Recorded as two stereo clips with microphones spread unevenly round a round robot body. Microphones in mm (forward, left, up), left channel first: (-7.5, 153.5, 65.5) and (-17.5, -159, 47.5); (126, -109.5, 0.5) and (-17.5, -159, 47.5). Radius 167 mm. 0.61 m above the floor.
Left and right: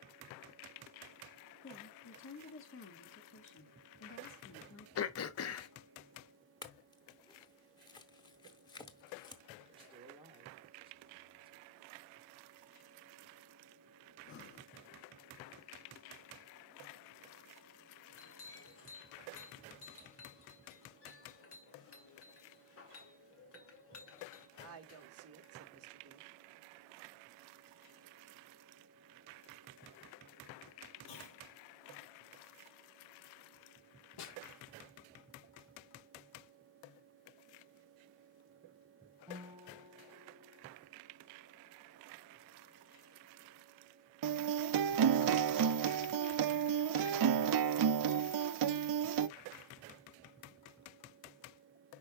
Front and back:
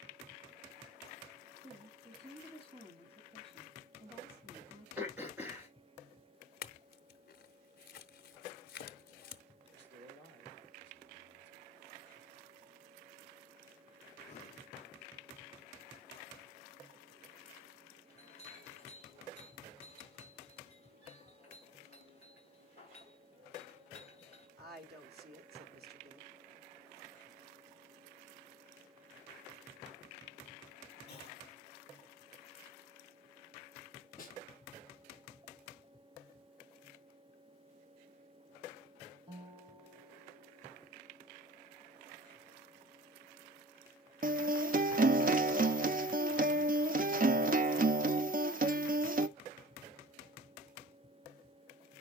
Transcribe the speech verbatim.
Yeah, return to this room with the potion. And ask me how much. I don't see it, said Mister Gill.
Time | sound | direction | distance
1.6 | a woman speaking | 130° left | 1.5 m
5.0 | throat clearing | 105° left | 0.9 m
6.6 | a clink | 10° left | 0.7 m
9.6 | a man speaking | 165° right | 2 m
14.1 | breathing | 40° left | 0.7 m
18.1 | a clink | 140° left | 2.5 m
24.6 | a woman speaking | 135° right | 1.8 m
31.1 | a clunk | 85° left | 5.5 m
34.2 | a snare drum | 90° left | 2 m
39.3 | a guitar | 165° right | 0.5 m
44.2 | a guitar | 115° right | 0.7 m